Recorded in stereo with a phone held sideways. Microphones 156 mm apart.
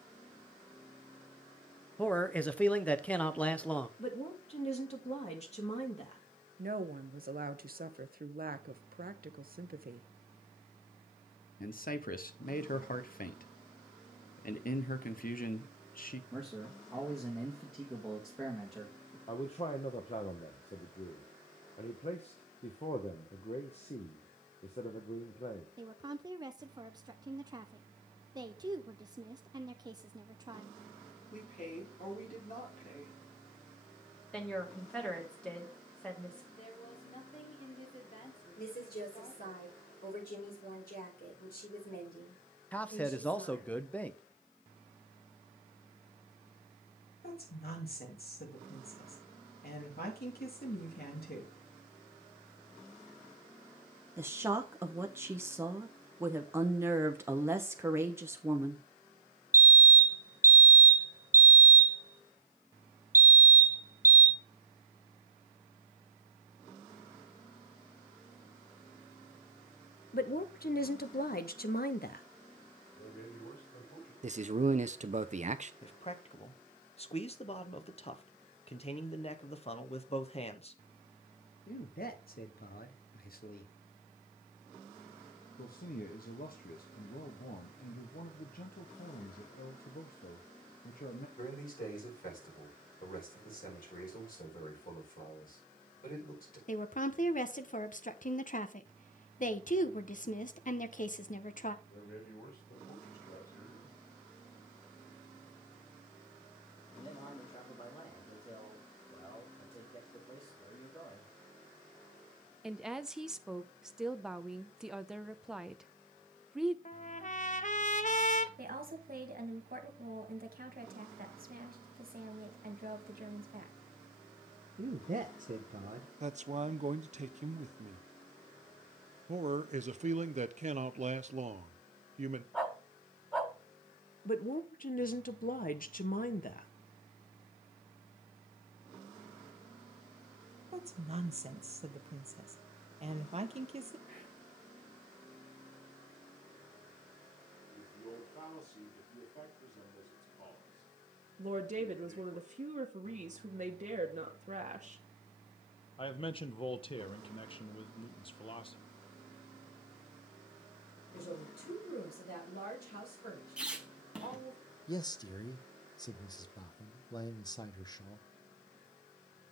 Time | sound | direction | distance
2.0 | a man speaking | 10° left (ahead or behind) | 0.7 m
4.0 | a woman speaking | 45° left (ahead or behind) | 1.9 m
6.6 | a woman speaking | 75° right (ahead or behind) | 0.8 m
11.6 | a man speaking | 70° left (ahead or behind) | 0.8 m
16.3 | a man speaking | centre (ahead or behind) | 1.5 m
19.3 | a man speaking | 40° left (ahead or behind) | 0.9 m
25.8 | a woman speaking | 25° right (ahead or behind) | 0.5 m
31.3 | a woman speaking | 55° left (ahead or behind) | 3.5 m
34.3 | a woman speaking | 5° left (ahead or behind) | 2.5 m
36.5 | a woman speaking | 45° left (ahead or behind) | 3 m
38.6 | a woman speaking | 85° left | 6 m
42.7 | a man speaking | 10° left (ahead or behind) | 0.7 m
47.2 | a woman speaking | 85° left | 3 m
54.2 | a woman speaking | 15° right (ahead or behind) | 0.8 m
59.5 | a fire alarm | 15° right (ahead or behind) | 0.7 m
70.1 | a woman speaking | 80° left | 0.7 m
72.9 | a man speaking | 75° left (ahead or behind) | 5.5 m
74.2 | a man speaking | 50° right (ahead or behind) | 0.6 m
75.8 | a man speaking | 40° left (ahead or behind) | 0.9 m
81.7 | a man speaking | 75° left (ahead or behind) | 1.1 m
85.6 | a man speaking | 70° left (ahead or behind) | 1.0 m
91.4 | a man speaking | 70° left (ahead or behind) | 4.5 m
96.7 | a woman speaking | 55° left (ahead or behind) | 0.7 m
101.8 | a man speaking | 80° left | 5.5 m
107.0 | a man speaking | 35° left (ahead or behind) | 2.5 m
112.6 | a woman speaking | 5° right (ahead or behind) | 0.5 m
116.8 | a trumpet | 55° left (ahead or behind) | 0.6 m
118.6 | a woman speaking | 70° right (ahead or behind) | 1.5 m
124.8 | a man speaking | 60° right (ahead or behind) | 0.7 m
126.2 | a man speaking | 50° right (ahead or behind) | 0.5 m
129.3 | a man speaking | 50° right (ahead or behind) | 0.5 m
132.5 | a dog barking | 5° left (ahead or behind) | 2.0 m
134.2 | a woman speaking | 65° left (ahead or behind) | 0.7 m
140.7 | a woman speaking | 45° right (ahead or behind) | 0.9 m
144.1 | whispering | 85° left | 6 m
147.7 | a man speaking | 50° left (ahead or behind) | 4 m
151.4 | a woman speaking | 50° right (ahead or behind) | 1.0 m
156.0 | a man speaking | 35° left (ahead or behind) | 0.7 m
161.1 | a woman speaking | 85° left | 5 m
163.6 | a squeak | 5° right (ahead or behind) | 0.9 m
164.9 | a man speaking | 25° left (ahead or behind) | 0.6 m